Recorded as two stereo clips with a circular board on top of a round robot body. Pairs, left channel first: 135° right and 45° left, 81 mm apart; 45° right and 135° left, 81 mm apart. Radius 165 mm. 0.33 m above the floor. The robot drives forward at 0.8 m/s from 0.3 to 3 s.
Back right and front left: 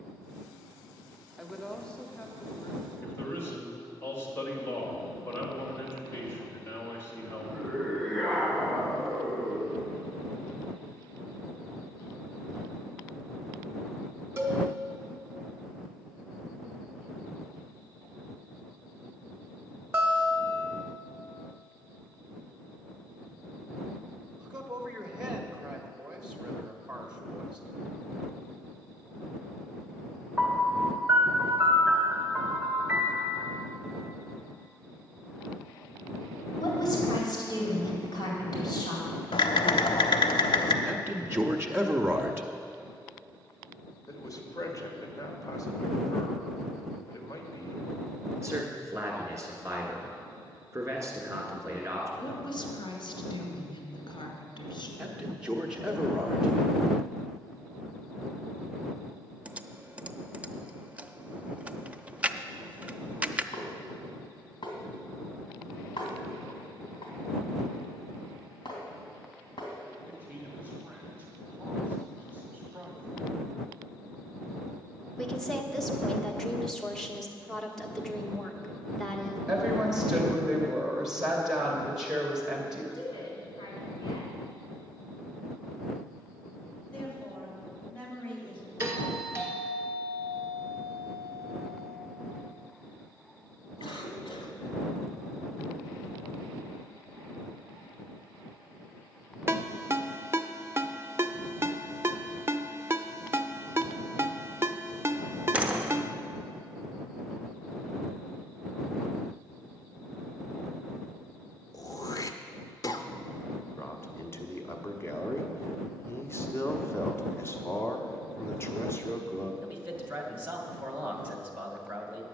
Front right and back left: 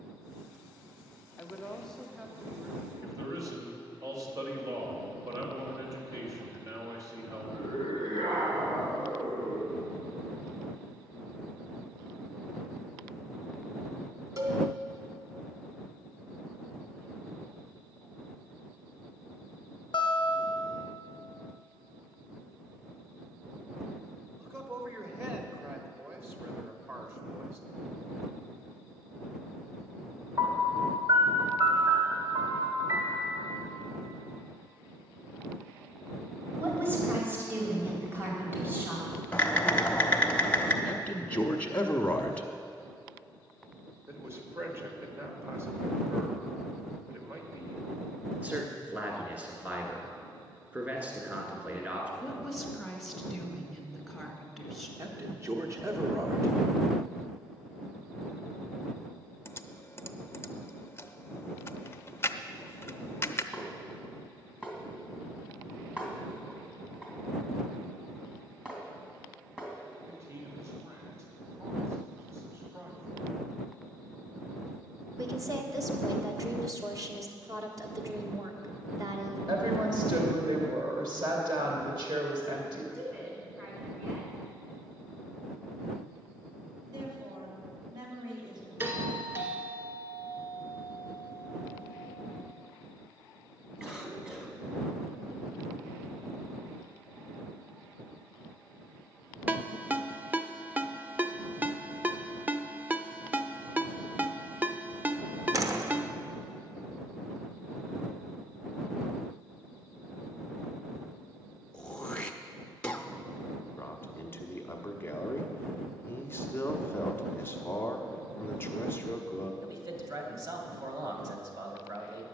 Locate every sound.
1.4 s a woman speaking: 35° right, 1.3 m; by 2.9 s 165° right, 1.5 m
3.0 s a man speaking: 165° left, 2.5 m
7.5 s a scream: 135° left, 3 m
14.4 s a cowbell: 100° left, 1.9 m
19.9 s a guitar: 35° right, 0.7 m
24.4 s a man speaking: 110° left, 1.5 m
30.4 s a piano: 130° left, 2.5 m
36.6 s a woman speaking: 165° right, 2 m
39.3 s typing on a keyboard: 120° right, 0.6 m
40.9 s a man speaking: 10° left, 1.1 m
44.1 s a man speaking: 170° right, 1.7 m
48.4 s a man speaking: 85° left, 1.8 m
52.2 s a woman speaking: 135° right, 2 m
55.0 s a man speaking: 120° left, 1.0 m
59.5 s typing on a keyboard: 15° right, 0.7 m
63.5 s dishes clattering: 145° right, 2.5 m
70.1 s a man speaking: 100° left, 1.5 m
75.2 s a woman speaking: 140° left, 1.5 m
79.5 s a woman speaking: 125° left, 3 m
82.9 s a woman speaking: 165° right, 4.5 m
86.9 s a woman speaking: 150° left, 3 m
88.8 s a doorbell: 90° left, 1.9 m
93.8 s a cough: 150° right, 3 m
99.5 s a ringtone: 80° left, 0.7 m
105.5 s a door slam: 110° left, 1.0 m
111.7 s throat clearing: 120° right, 1.0 m
113.8 s a man speaking: 95° right, 1.3 m
119.6 s a man speaking: 110° left, 2 m